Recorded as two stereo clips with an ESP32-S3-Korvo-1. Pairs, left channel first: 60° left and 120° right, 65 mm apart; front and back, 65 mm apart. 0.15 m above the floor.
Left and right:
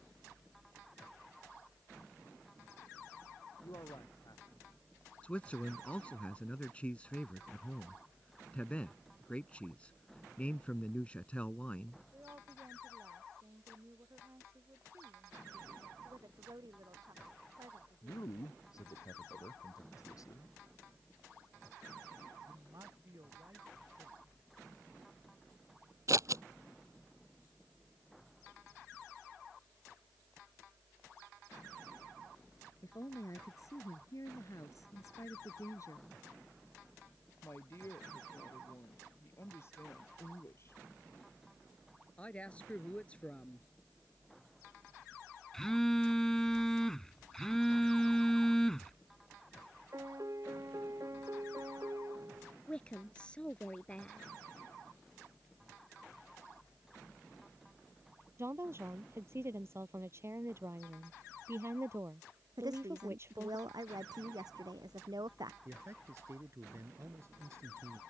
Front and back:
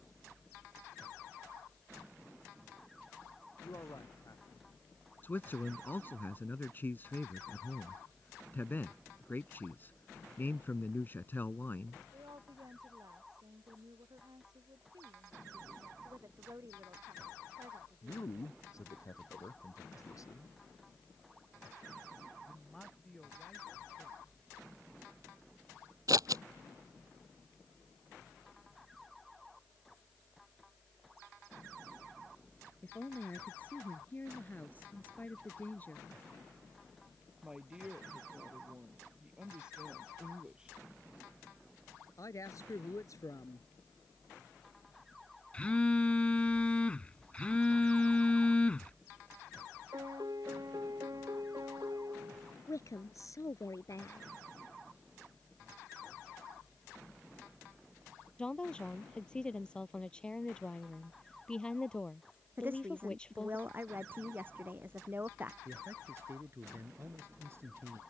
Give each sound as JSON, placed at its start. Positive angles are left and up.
{"t": 3.6, "sound": "a man speaking", "azimuth_deg": 35}
{"t": 5.2, "sound": "a man speaking", "azimuth_deg": 10}
{"t": 12.1, "sound": "a woman speaking", "azimuth_deg": -170}
{"t": 16.1, "sound": "a woman speaking", "azimuth_deg": -140}
{"t": 18.0, "sound": "a man speaking", "azimuth_deg": 30}
{"t": 22.5, "sound": "a man speaking", "azimuth_deg": -80}
{"t": 26.1, "sound": "scissors", "azimuth_deg": -155}
{"t": 32.8, "sound": "a woman speaking", "azimuth_deg": 55}
{"t": 37.4, "sound": "a woman speaking", "azimuth_deg": 105}
{"t": 42.2, "sound": "a woman speaking", "azimuth_deg": -5}
{"t": 45.5, "sound": "a phone buzzing", "azimuth_deg": -5}
{"t": 49.9, "sound": "a piano", "azimuth_deg": -160}
{"t": 52.7, "sound": "a woman speaking", "azimuth_deg": -10}
{"t": 58.4, "sound": "a woman speaking", "azimuth_deg": -75}
{"t": 62.6, "sound": "a woman speaking", "azimuth_deg": -120}
{"t": 65.7, "sound": "a man speaking", "azimuth_deg": -145}